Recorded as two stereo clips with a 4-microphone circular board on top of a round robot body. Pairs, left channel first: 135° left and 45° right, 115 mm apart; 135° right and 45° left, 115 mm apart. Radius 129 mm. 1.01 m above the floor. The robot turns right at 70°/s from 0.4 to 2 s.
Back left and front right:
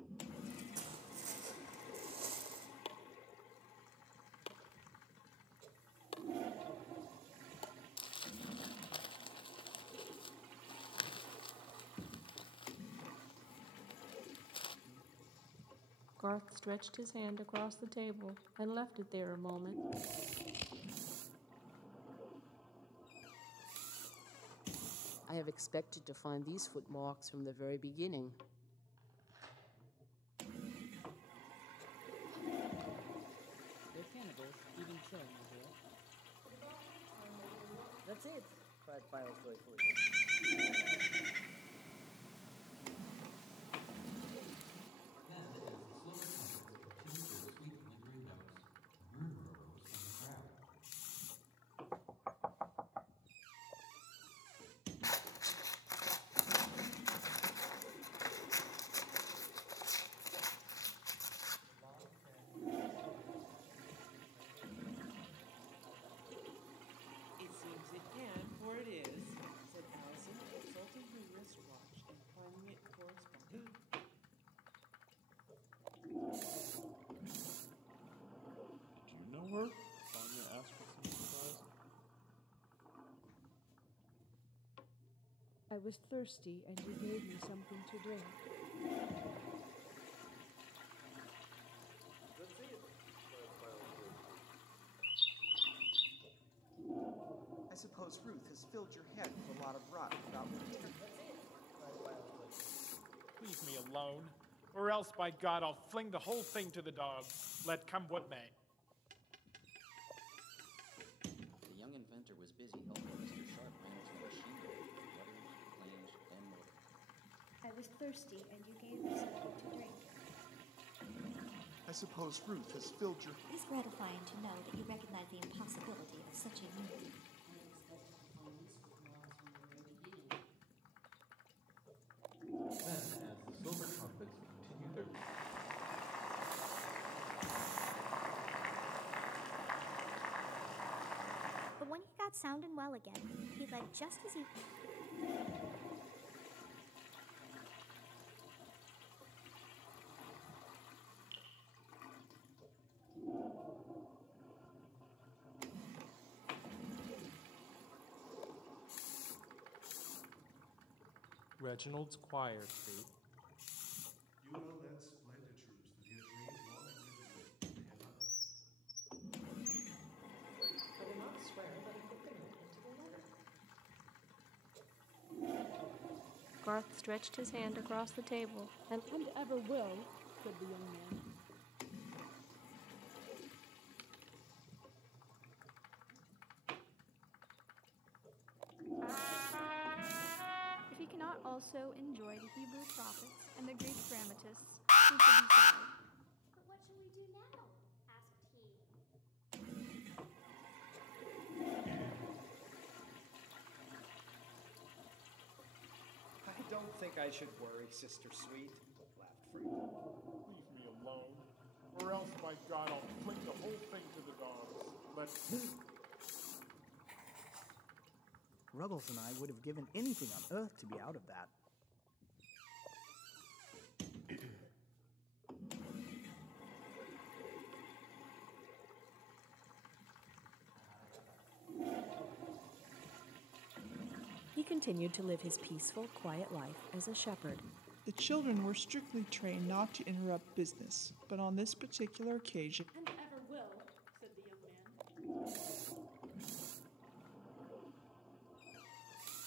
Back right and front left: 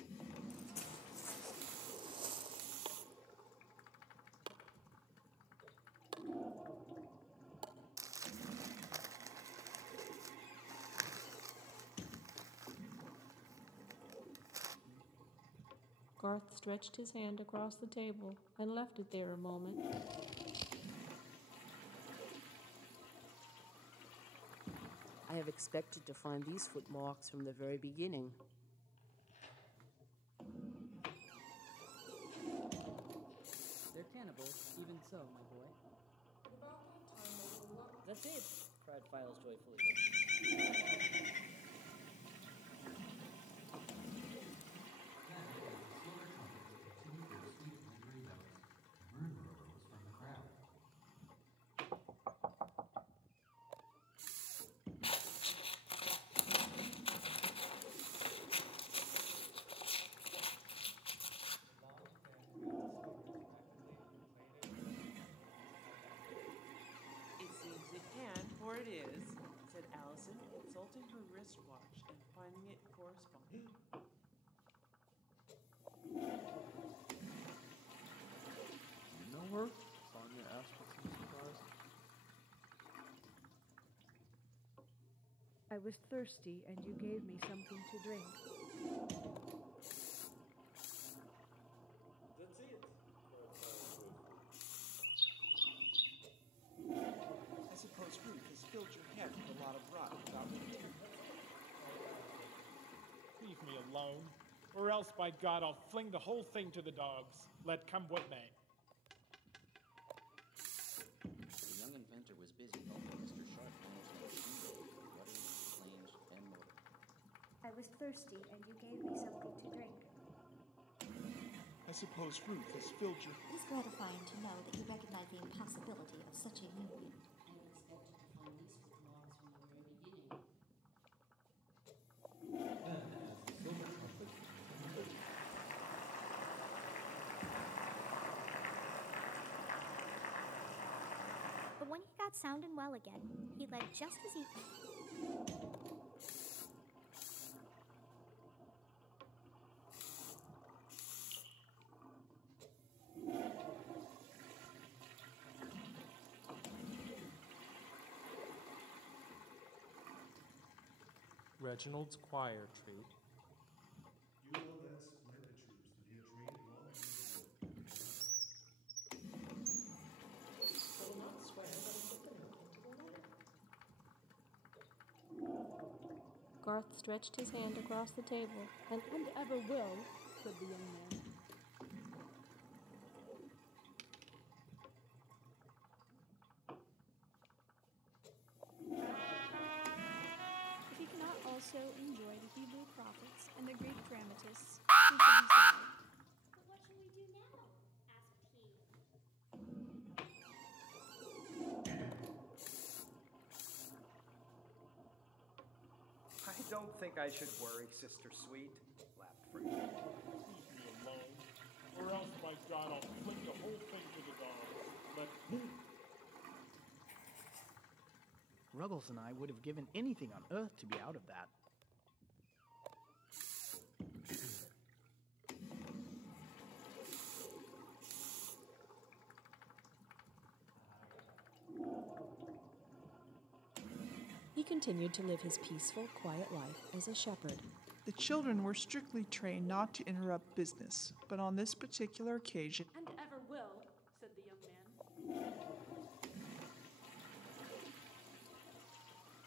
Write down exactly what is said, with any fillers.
Garth stretched his hand across the table and left it there a moment. I have expected to find these footmarks from the very beginning. They're cannibals, even so, my boy. That's it, cried Files joyfully. It is, said Allison, consulting her wristwatch and finding it corresponding. You know her? Sonia asked with some surprise. I was thirsty and you gave me something to drink. That's it. I suppose Ruth has filled your head with a lot of rock without me. Leave me alone, or else, by God, I'll fling the whole thing to the dogs, let come what may. The young inventor was busy helping Mister Sharp manage the machinery, rudder, flames, and motor. I was thirsty, and you gave me something to drink. I suppose Ruth has filled your... It is gratifying to know that you recognize the impossibility of such a movement. But when he got sound and well again, he led just as he... Reginald's choir treat. You know that's my choose to be as long as I will not swear that I put the note into the letter. Garth stretched his hand across the table. And, and ever will, said the young man. Also enjoy the Hebrew prophets and the Greek dramatists. He should be sorry. But what shall we do now? Asked he. I don't think I should worry, Sister Sweet, laughed Fred. Leave me alone, or else, by God, I'll fling the whole thing to the dogs. Let's... Ruggles and I would have given anything on earth to be out of that. He continued to live his peaceful, quiet life as a shepherd. The children were strictly trained not to interrupt business, but on this particular occasion... And ever will, said the young man.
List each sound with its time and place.
0.5 s footsteps: 125° right, 3.5 m; by 2.7 s straight ahead, 3 m
2.9 s chopping: 95° left, 1.9 m
8.0 s crumpling: 105° left, 0.8 m
14.9 s breathing: 55° left, 1.1 m
16.2 s a woman speaking: 95° right, 1.1 m
19.9 s scissors: 165° right, 0.6 m
25.3 s a woman speaking: 175° left, 0.6 m
29.0 s tearing paper: 110° right, 3.5 m
33.9 s a man speaking: 105° left, 1.0 m
36.5 s a woman speaking: 85° right, 6.5 m
38.0 s a man speaking: 15° left, 1.5 m
39.8 s a bird: 135° right, 1.0 m
45.3 s a man speaking: 165° left, 8.5 m
51.9 s knocking: 45° left, 0.7 m
55.0 s scissors: 165° right, 1.3 m
61.7 s a man speaking: 15° left, 6 m
67.4 s a woman speaking: 50° right, 2.5 m
73.5 s breathing: 130° right, 2.5 m
79.0 s a man speaking: 80° right, 1.6 m
85.7 s a woman speaking: 150° left, 0.6 m
92.4 s a man speaking: 150° right, 4.5 m
95.0 s a bird: 170° left, 1.5 m
97.7 s a man speaking: 75° left, 2 m
101.0 s a man speaking: 135° right, 7 m
103.4 s a man speaking: 45° left, 1.1 m
109.1 s ticking: 40° right, 0.7 m
111.7 s a man speaking: straight ahead, 1.9 m
117.6 s a woman speaking: 155° left, 2.5 m
121.9 s a man speaking: 105° right, 1.4 m
123.5 s a woman speaking: 85° right, 1.9 m
127.4 s a woman speaking: straight ahead, 9 m
132.8 s a man speaking: 35° left, 4 m
135.1 s boiling: 140° right, 6 m
141.8 s a woman speaking: 5° right, 0.8 m
144.6 s a snare drum: 175° left, 8 m
151.3 s dripping: 20° left, 9 m
157.0 s a squeak: 85° right, 3.5 m
161.6 s a man speaking: straight behind, 1.1 m
164.4 s a man speaking: 130° right, 7.5 m
168.2 s a bird: 80° left, 1.3 m
171.0 s a woman speaking: 100° right, 5 m
176.6 s a woman speaking: 130° right, 0.8 m
179.1 s a woman speaking: 85° right, 0.6 m
184.0 s a dropped coin: 30° left, 1.3 m
189.0 s a trumpet: 30° left, 4 m
190.9 s a woman speaking: 35° left, 0.8 m
194.9 s an alarm: 120° left, 0.9 m
196.6 s a woman speaking: 160° right, 5 m
201.9 s throat clearing: 25° right, 7.5 m
206.4 s a man speaking: 30° right, 1.7 m
210.5 s a man speaking: 100° right, 2.0 m
215.5 s breathing: 155° right, 0.9 m
217.1 s writing: 130° right, 3.5 m
218.7 s a man speaking: 115° left, 0.6 m
224.3 s throat clearing: 60° right, 1.2 m
230.7 s a man speaking: 115° right, 8 m
234.6 s a woman speaking: 20° left, 0.7 m
238.1 s a woman speaking: 50° right, 0.7 m
242.9 s a woman speaking: 45° right, 3.5 m